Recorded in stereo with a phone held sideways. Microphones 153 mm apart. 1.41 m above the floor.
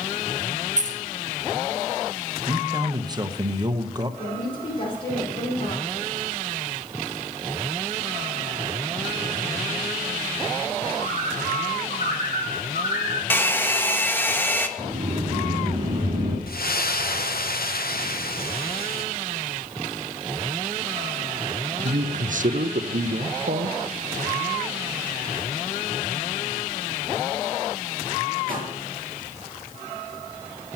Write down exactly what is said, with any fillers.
He found himself in the old gar... You consider that we won't fall?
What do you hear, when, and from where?
0.8 s keys jangling: 55° right (ahead or behind), 0.8 m
2.5 s a man speaking: 25° right (ahead or behind), 0.8 m
4.2 s a woman speaking: 35° left (ahead or behind), 4.5 m
11.0 s a bird: 65° left (ahead or behind), 4 m
13.3 s a hair dryer: 15° left (ahead or behind), 0.8 m
14.8 s a sliding door: 25° right (ahead or behind), 2.5 m
16.5 s a splash: 80° left, 0.9 m
21.9 s a man speaking: 60° right (ahead or behind), 0.6 m
28.5 s a pop: 60° left (ahead or behind), 6.5 m